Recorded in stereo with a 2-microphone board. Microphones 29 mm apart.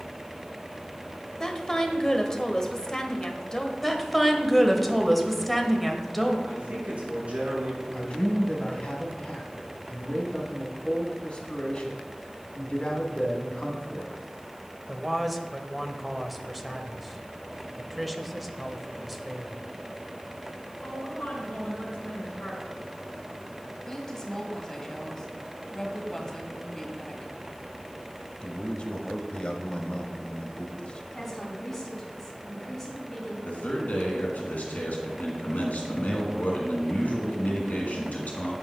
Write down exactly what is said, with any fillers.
That fine girl of Toller's was standing at the door. That fine girl of Toller's was standing at the door. I think it's for Jeremy. I dreamed that I had a cat and wake up in a cold perspiration and get out of bed and comfort. There was but one cause for sadness. Patricia's health was failing. Oh, come on, Paul, let's go in the car. Build a small ones, I chose. Rub the ones I couldn't be back. The words will hardly out of my mouth. As our students, the third day after this task had been commenced, the mail brought an unusual communication to Tom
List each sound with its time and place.
1.4 s a woman speaking: 20° left (ahead or behind), 1.1 m
3.8 s a woman speaking: 5° left (ahead or behind), 1.2 m
6.4 s a man speaking: 50° right (ahead or behind), 5 m
7.9 s a man speaking: 40° left (ahead or behind), 2.5 m
14.9 s a man speaking: centre (ahead or behind), 0.9 m
20.8 s a woman speaking: 70° left (ahead or behind), 3.5 m
23.9 s a woman speaking: 20° left (ahead or behind), 1.9 m
28.4 s a man speaking: 40° left (ahead or behind), 1.2 m
31.1 s a woman speaking: 20° left (ahead or behind), 2.5 m
33.5 s a man speaking: 65° left (ahead or behind), 3 m